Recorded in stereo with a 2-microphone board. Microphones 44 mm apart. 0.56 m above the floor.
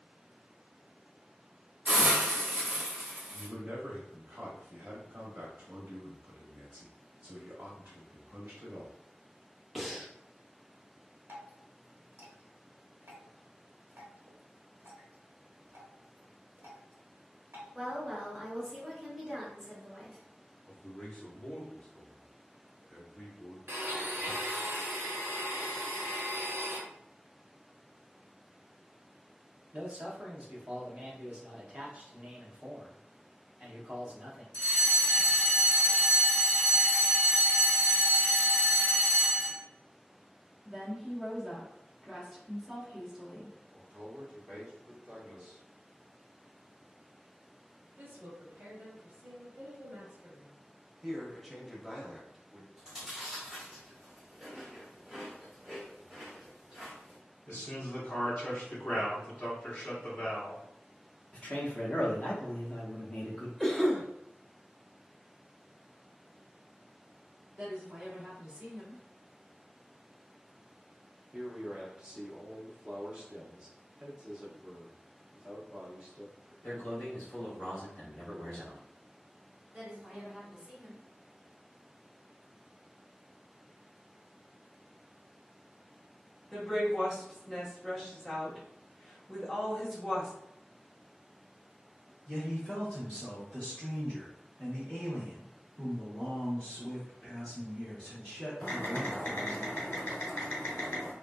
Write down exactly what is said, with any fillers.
You would never have been caught if you hadn't gone back to undo and put it in Nancy. So you oughtn't to have been punished at all. Well, well, I will see what can be done, said the wife. Of the race of mortals, every word. No sufferings befall the man who is not attached to name and form, and who calls nothing. Then he rose up, dressed himself hastily. October to bait with Douglas. This will prepare them for seeing a bit of a masquerade. Here, a change of dialect. As soon as the car touched the ground, the doctor shut the valve. If trained for it early, I believe I would have made a good... That is if I ever happen to see him. Here we are apt to see only the flower stems, heads as it were, without bodies still. Their clothing is full of rosin and never wears out. That is if I ever happen to see him. The brave wasp's nest rushes out with all his wasp. Yet he felt himself the stranger and the alien whom the long, swift passing years had shed away.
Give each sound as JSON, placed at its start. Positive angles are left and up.
{"t": 1.9, "sound": "a hiss", "side_deg": -25, "distance_m": 1.1}
{"t": 3.3, "sound": "a man speaking", "side_deg": -30, "distance_m": 1.0}
{"t": 9.8, "sound": "breathing", "side_deg": 0, "distance_m": 0.8}
{"t": 11.3, "sound": "dripping", "side_deg": -55, "distance_m": 0.9}
{"t": 17.8, "sound": "a woman speaking", "side_deg": -5, "distance_m": 1.2}
{"t": 20.7, "sound": "a man speaking", "side_deg": 25, "distance_m": 0.9}
{"t": 23.7, "sound": "a blender", "side_deg": -60, "distance_m": 0.7}
{"t": 29.7, "sound": "a man speaking", "side_deg": -25, "distance_m": 0.6}
{"t": 34.5, "sound": "a fire alarm", "side_deg": 20, "distance_m": 1.6}
{"t": 40.6, "sound": "a woman speaking", "side_deg": -5, "distance_m": 0.9}
{"t": 43.7, "sound": "a man speaking", "side_deg": -20, "distance_m": 1.5}
{"t": 48.0, "sound": "a woman speaking", "side_deg": -40, "distance_m": 0.8}
{"t": 51.0, "sound": "a man speaking", "side_deg": -5, "distance_m": 0.8}
{"t": 52.8, "sound": "chewing", "side_deg": 0, "distance_m": 1.8}
{"t": 57.5, "sound": "a man speaking", "side_deg": 45, "distance_m": 1.4}
{"t": 61.3, "sound": "a man speaking", "side_deg": 35, "distance_m": 0.7}
{"t": 63.6, "sound": "a cough", "side_deg": 10, "distance_m": 0.6}
{"t": 67.6, "sound": "a woman speaking", "side_deg": -20, "distance_m": 0.8}
{"t": 71.3, "sound": "a man speaking", "side_deg": -20, "distance_m": 0.6}
{"t": 76.6, "sound": "a man speaking", "side_deg": 40, "distance_m": 1.9}
{"t": 79.7, "sound": "a woman speaking", "side_deg": -15, "distance_m": 1.4}
{"t": 86.5, "sound": "a woman speaking", "side_deg": 5, "distance_m": 1.5}
{"t": 92.3, "sound": "a man speaking", "side_deg": 20, "distance_m": 1.1}
{"t": 98.6, "sound": "typing on a keyboard", "side_deg": 55, "distance_m": 0.8}